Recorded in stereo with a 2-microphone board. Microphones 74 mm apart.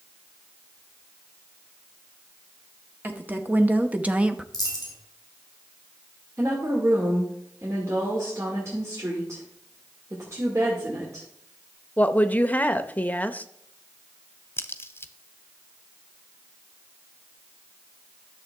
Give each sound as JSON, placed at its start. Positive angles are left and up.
{"t": 3.0, "sound": "a woman speaking", "side_deg": -30, "distance_m": 1.3}
{"t": 4.5, "sound": "a dropped coin", "side_deg": 55, "distance_m": 3.0}
{"t": 6.4, "sound": "a woman speaking", "side_deg": -45, "distance_m": 2.5}
{"t": 12.0, "sound": "a woman speaking", "side_deg": 20, "distance_m": 0.6}
{"t": 14.6, "sound": "a crack", "side_deg": 35, "distance_m": 0.7}